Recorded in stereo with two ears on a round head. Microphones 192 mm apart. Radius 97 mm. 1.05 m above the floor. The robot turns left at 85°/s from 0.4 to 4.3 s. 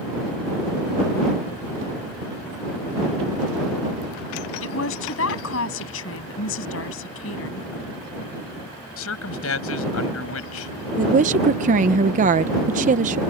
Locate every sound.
4.6 s a woman speaking: 65° left (ahead or behind)
9.0 s a man speaking: 70° left (ahead or behind)
11.0 s a woman speaking: 35° right (ahead or behind)